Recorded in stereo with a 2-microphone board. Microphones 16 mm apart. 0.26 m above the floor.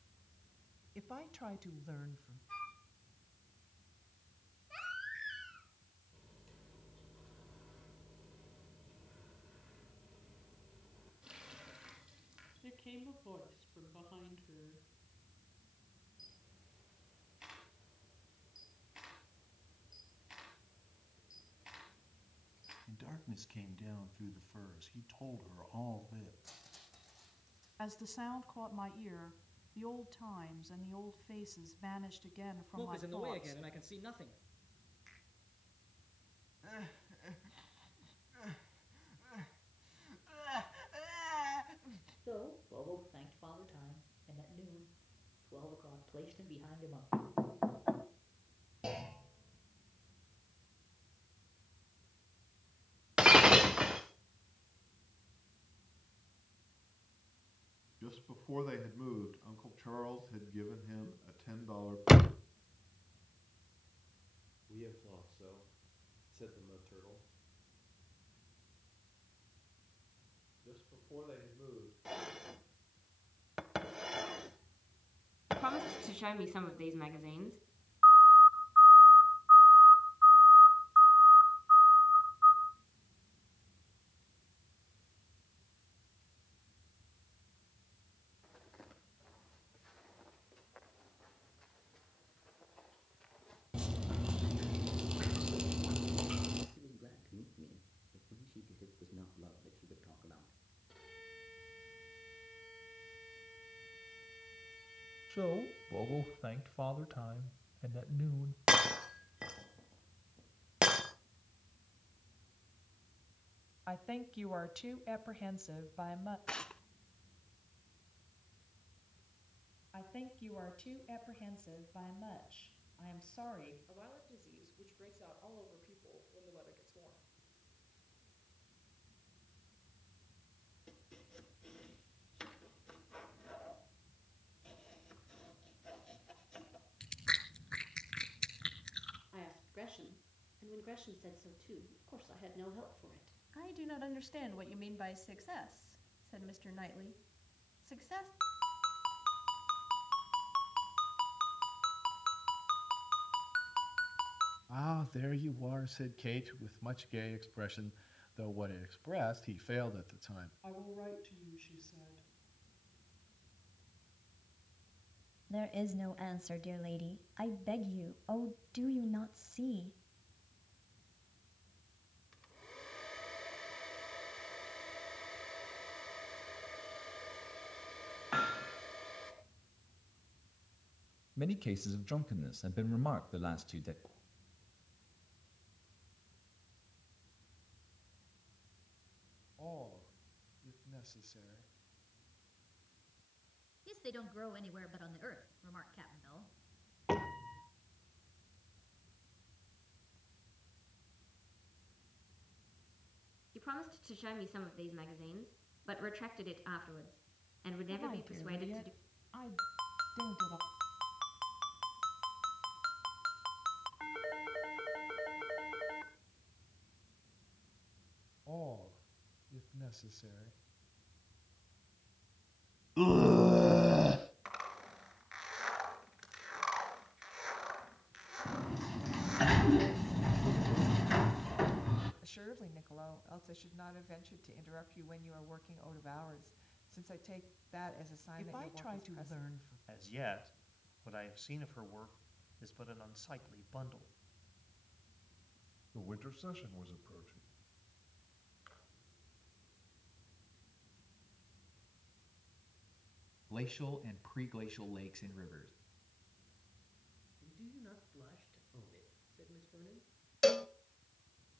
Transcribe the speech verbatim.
If I try to learn from There came a voice from behind her. And darkness came down through the firs. He told her all this. As the sound caught my ear, the old times and the old faces vanished again from Smoke my thoughts. Smoke is in the way again, and I can see nothing. So, Bobo thanked Father Time, and at noon, twelve o'clock placed him behind a monkey. Just before they had moved, Uncle Charles had given him a ten dollar bill. We have thought so, said the Mud Turtle. Just before they had moved. Promise to show me some of these magazines. So, Bobo thanked Father Time, and at noon... I think you are too apprehensive by much. I think you are too apprehensive by much. I am sorry. A violent disease which breaks out all over people when the weather gets warm. Gresham, and when Gresham said so too, of course I had no help for it. I do not understand what you mean by success, said Mister Knightley. Success... Ah, there you are, said Kate with much gay expression, though what it expressed he failed at the time. I will write to you, she said. There is no answer, dear lady. I beg you. Oh, do you not see? Many cases of drunkenness have been remarked the last two decades. All, if necessary. Yes, they don't grow anywhere but on the earth, remarked Captain Bell. He promised to show me some of these magazines, but retracted it afterwards, and would never be persuaded to do... I don't give up. All, if necessary. Assuredly, Niccolo, else I should not have ventured to interrupt you when you are working out of hours, since I take that as a sign if that your work is pressing. If I try to learn from... As yet, what I have seen of her work is but an unsightly bundle. The winter session was approaching. Glacial and pre-glacial lakes and rivers. And do you not blush to own it, said Miss Vernon.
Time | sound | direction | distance
0.9 | a woman speaking | 30° right (ahead or behind) | 1.0 m
2.5 | a flute | 65° left (ahead or behind) | 2.5 m
4.7 | a baby crying | 10° right (ahead or behind) | 3.5 m
6.1 | a microwave | 10° left (ahead or behind) | 5.5 m
11.2 | a running tap | 70° right (ahead or behind) | 5.5 m
12.6 | a woman speaking | 5° left (ahead or behind) | 6 m
16.2 | a camera shutter | 45° right (ahead or behind) | 7 m
22.9 | a man speaking | 25° right (ahead or behind) | 2.5 m
26.4 | cutlery clinking | 10° right (ahead or behind) | 8 m
27.8 | a woman speaking | 5° right (ahead or behind) | 2 m
32.8 | a man speaking | 50° right (ahead or behind) | 3.5 m
35.1 | a finger snap | 5° right (ahead or behind) | 9 m
36.6 | crying | 50° right (ahead or behind) | 1.6 m
42.3 | a man speaking | 25° right (ahead or behind) | 6.5 m
47.1 | knocking | 5° left (ahead or behind) | 1.3 m
48.8 | a clunk | 65° right (ahead or behind) | 6.5 m
53.2 | breaking glass | 85° right | 2.5 m
58.0 | a man speaking | 15° right (ahead or behind) | 2 m
62.1 | a door slam | 30° right (ahead or behind) | 0.7 m
64.7 | a man speaking | 50° right (ahead or behind) | 6 m
70.7 | a man speaking | 45° right (ahead or behind) | 8 m
72.0 | dishes clattering | 35° right (ahead or behind) | 0.8 m
75.5 | a woman speaking | 60° right (ahead or behind) | 3 m
78.0 | a siren | 65° right (ahead or behind) | 3 m
88.4 | footsteps | 20° left (ahead or behind) | 9.5 m
93.7 | dripping | 70° right (ahead or behind) | 1.5 m
96.8 | a man speaking | 50° right (ahead or behind) | 4.5 m
100.9 | a violin | 5° left (ahead or behind) | 9 m
105.3 | a man speaking | 25° right (ahead or behind) | 1.3 m
108.7 | breaking glass | 80° right | 3.5 m
113.9 | a woman speaking | 30° right (ahead or behind) | 1.5 m
116.5 | tearing paper | 65° left (ahead or behind) | 0.7 m
119.9 | a woman speaking | 75° left (ahead or behind) | 4.5 m
123.9 | a woman speaking | 35° right (ahead or behind) | 5.5 m
130.9 | chopping | 45° left (ahead or behind) | 3 m
137.0 | chewing | 45° left (ahead or behind) | 1.7 m
139.3 | a woman speaking | 60° right (ahead or behind) | 6 m
143.5 | a woman speaking | 20° right (ahead or behind) | 2 m
148.4 | a ringtone | 65° left (ahead or behind) | 1.3 m
154.7 | a man speaking | 25° right (ahead or behind) | 1.2 m
160.6 | a woman speaking | 55° left (ahead or behind) | 6.5 m
165.5 | a woman speaking | 35° right (ahead or behind) | 1.5 m
172.3 | a hair dryer | 35° left (ahead or behind) | 4 m
178.3 | hammering | 30° right (ahead or behind) | 7 m
181.4 | a man speaking | 15° right (ahead or behind) | 0.9 m
184.0 | a splash | 5° left (ahead or behind) | 3.5 m
189.6 | a man speaking | 25° left (ahead or behind) | 1.9 m
193.9 | a woman speaking | 50° left (ahead or behind) | 3 m
197.1 | a piano | centre (ahead or behind) | 1.7 m
203.6 | a woman speaking | 40° right (ahead or behind) | 2.5 m
207.9 | a woman speaking | 45° left (ahead or behind) | 2 m
209.6 | a ringtone | 35° right (ahead or behind) | 0.5 m
214.0 | a phone ringing | 25° right (ahead or behind) | 1.5 m
218.5 | a man speaking | 20° right (ahead or behind) | 1.4 m
223.0 | a scream | 25° right (ahead or behind) | 1.5 m
224.4 | a zipper | 35° right (ahead or behind) | 4.5 m
228.4 | a sliding door | centre (ahead or behind) | 1.0 m
232.2 | a woman speaking | 25° left (ahead or behind) | 1.3 m
238.4 | a woman speaking | 35° left (ahead or behind) | 1.4 m
239.9 | a man speaking | 30° left (ahead or behind) | 1.8 m
245.9 | a man speaking | 5° left (ahead or behind) | 1.5 m
248.7 | a splash | 20° left (ahead or behind) | 4 m
253.5 | a man speaking | 45° left (ahead or behind) | 1.7 m
257.4 | a man speaking | 5° right (ahead or behind) | 5 m
260.4 | a cowbell | 25° left (ahead or behind) | 0.8 m